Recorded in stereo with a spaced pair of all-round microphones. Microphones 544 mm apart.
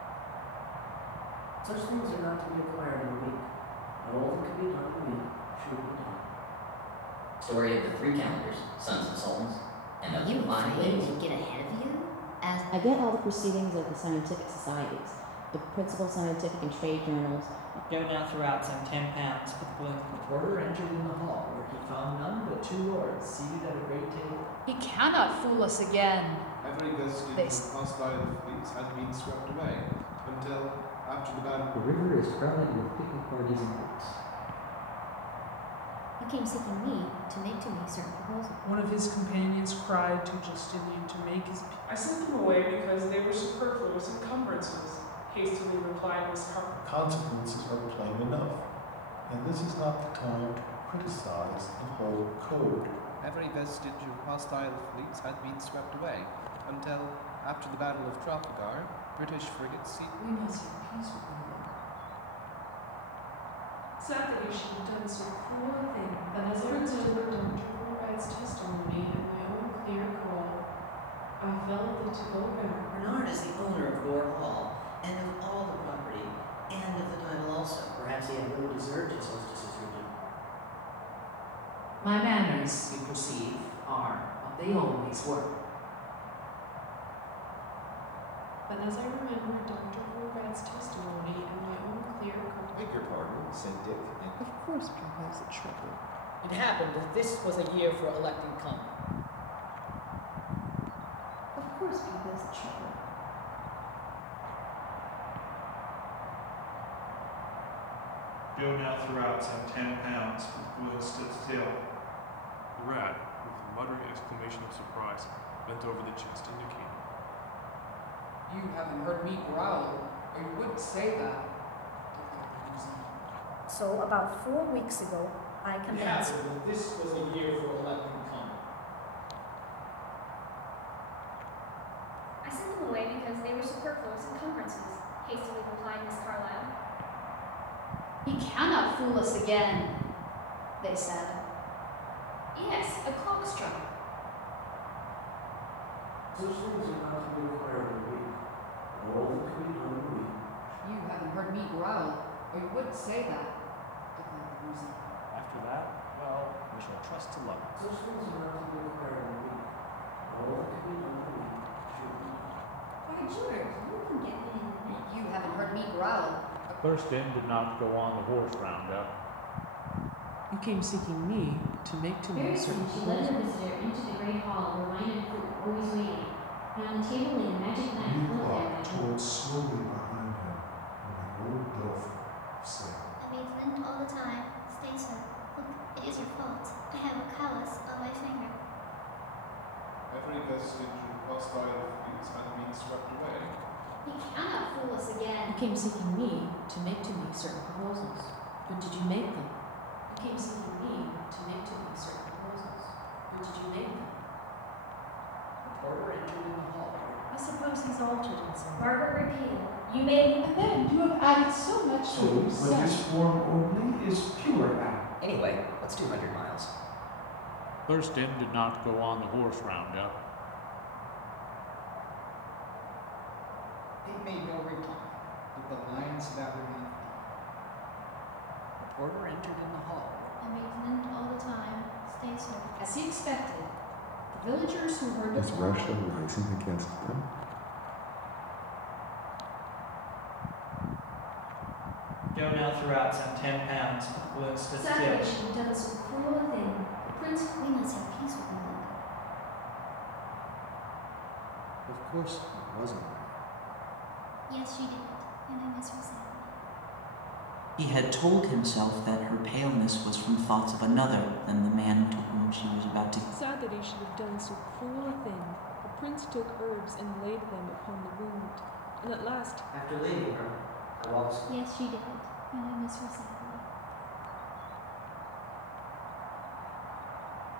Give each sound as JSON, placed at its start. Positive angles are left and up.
{"t": 1.6, "sound": "a man speaking", "side_deg": 35, "distance_m": 2.5}
{"t": 7.4, "sound": "a man speaking", "side_deg": -5, "distance_m": 5.0}
{"t": 10.1, "sound": "a woman speaking", "side_deg": 35, "distance_m": 1.4}
{"t": 12.7, "sound": "a woman speaking", "side_deg": -15, "distance_m": 0.5}
{"t": 17.9, "sound": "a man speaking", "side_deg": -10, "distance_m": 1.3}
{"t": 20.1, "sound": "a man speaking", "side_deg": -30, "distance_m": 3.5}
{"t": 24.7, "sound": "a woman speaking", "side_deg": -60, "distance_m": 0.8}
{"t": 26.6, "sound": "a man speaking", "side_deg": 0, "distance_m": 3.0}
{"t": 31.7, "sound": "a man speaking", "side_deg": 25, "distance_m": 1.1}
{"t": 36.2, "sound": "a woman speaking", "side_deg": 15, "distance_m": 1.0}
{"t": 38.6, "sound": "a woman speaking", "side_deg": 70, "distance_m": 1.2}
{"t": 41.9, "sound": "a woman speaking", "side_deg": 40, "distance_m": 4.5}
{"t": 46.7, "sound": "a man speaking", "side_deg": 75, "distance_m": 1.7}
{"t": 53.2, "sound": "a man speaking", "side_deg": -55, "distance_m": 0.7}
{"t": 60.2, "sound": "a woman speaking", "side_deg": 15, "distance_m": 4.5}
{"t": 64.0, "sound": "a woman speaking", "side_deg": 30, "distance_m": 4.0}
{"t": 66.3, "sound": "a woman speaking", "side_deg": 45, "distance_m": 4.0}
{"t": 72.9, "sound": "a man speaking", "side_deg": 25, "distance_m": 2.5}
{"t": 78.0, "sound": "a man speaking", "side_deg": 5, "distance_m": 4.5}
{"t": 82.0, "sound": "a woman speaking", "side_deg": 5, "distance_m": 5.0}
{"t": 88.7, "sound": "a woman speaking", "side_deg": -65, "distance_m": 1.4}
{"t": 92.7, "sound": "a man speaking", "side_deg": 80, "distance_m": 1.4}
{"t": 94.4, "sound": "a woman speaking", "side_deg": -15, "distance_m": 0.5}
{"t": 96.4, "sound": "a man speaking", "side_deg": 85, "distance_m": 1.1}
{"t": 101.6, "sound": "a woman speaking", "side_deg": -10, "distance_m": 1.8}
{"t": 108.6, "sound": "a man speaking", "side_deg": 45, "distance_m": 2.5}
{"t": 112.8, "sound": "a man speaking", "side_deg": 40, "distance_m": 0.9}
{"t": 118.5, "sound": "a woman speaking", "side_deg": 65, "distance_m": 1.5}
{"t": 123.7, "sound": "a woman speaking", "side_deg": 75, "distance_m": 0.9}
{"t": 125.8, "sound": "a man speaking", "side_deg": 65, "distance_m": 2.0}
{"t": 132.4, "sound": "a woman speaking", "side_deg": 0, "distance_m": 3.5}
{"t": 138.3, "sound": "a woman speaking", "side_deg": 0, "distance_m": 3.0}
{"t": 142.6, "sound": "a woman speaking", "side_deg": 60, "distance_m": 3.0}
{"t": 146.3, "sound": "a man speaking", "side_deg": 25, "distance_m": 4.5}
{"t": 150.8, "sound": "a woman speaking", "side_deg": -30, "distance_m": 1.1}
{"t": 155.3, "sound": "a man speaking", "side_deg": 50, "distance_m": 0.9}
{"t": 157.8, "sound": "a man speaking", "side_deg": 35, "distance_m": 5.0}
{"t": 163.1, "sound": "a woman speaking", "side_deg": -40, "distance_m": 1.6}
{"t": 165.1, "sound": "a woman speaking", "side_deg": 60, "distance_m": 1.7}
{"t": 166.8, "sound": "a man speaking", "side_deg": -90, "distance_m": 0.6}
{"t": 170.5, "sound": "a woman speaking", "side_deg": -15, "distance_m": 0.8}
{"t": 172.3, "sound": "a woman speaking", "side_deg": 5, "distance_m": 2.0}
{"t": 178.0, "sound": "a man speaking", "side_deg": 40, "distance_m": 5.0}
{"t": 183.2, "sound": "a woman speaking", "side_deg": 70, "distance_m": 1.5}
{"t": 190.1, "sound": "a man speaking", "side_deg": 65, "distance_m": 2.5}
{"t": 194.1, "sound": "a woman speaking", "side_deg": 15, "distance_m": 4.0}
{"t": 195.5, "sound": "a woman speaking", "side_deg": -10, "distance_m": 1.8}
{"t": 200.1, "sound": "a woman speaking", "side_deg": 75, "distance_m": 3.0}
{"t": 205.6, "sound": "a man speaking", "side_deg": 55, "distance_m": 2.5}
{"t": 207.3, "sound": "a woman speaking", "side_deg": 25, "distance_m": 1.7}
{"t": 208.8, "sound": "a woman speaking", "side_deg": 80, "distance_m": 3.0}
{"t": 210.4, "sound": "a woman speaking", "side_deg": 60, "distance_m": 1.0}
{"t": 212.1, "sound": "a man speaking", "side_deg": 85, "distance_m": 3.5}
{"t": 215.2, "sound": "a man speaking", "side_deg": 75, "distance_m": 1.6}
{"t": 217.9, "sound": "a man speaking", "side_deg": 45, "distance_m": 0.5}
{"t": 224.1, "sound": "a man speaking", "side_deg": 15, "distance_m": 3.0}
{"t": 228.8, "sound": "a man speaking", "side_deg": -45, "distance_m": 0.8}
{"t": 230.4, "sound": "a woman speaking", "side_deg": 65, "distance_m": 1.9}
{"t": 232.8, "sound": "a woman speaking", "side_deg": -15, "distance_m": 2.5}
{"t": 235.4, "sound": "a man speaking", "side_deg": 5, "distance_m": 1.0}
{"t": 242.3, "sound": "a man speaking", "side_deg": 25, "distance_m": 3.5}
{"t": 244.8, "sound": "a woman speaking", "side_deg": 10, "distance_m": 4.5}
{"t": 247.6, "sound": "a woman speaking", "side_deg": 75, "distance_m": 2.5}
{"t": 251.9, "sound": "a man speaking", "side_deg": -30, "distance_m": 1.0}
{"t": 254.5, "sound": "a woman speaking", "side_deg": -35, "distance_m": 1.3}
{"t": 257.8, "sound": "a man speaking", "side_deg": -40, "distance_m": 1.0}
{"t": 263.3, "sound": "a woman speaking", "side_deg": 10, "distance_m": 0.6}
{"t": 269.7, "sound": "a man speaking", "side_deg": 30, "distance_m": 3.0}
{"t": 271.5, "sound": "a woman speaking", "side_deg": -15, "distance_m": 0.5}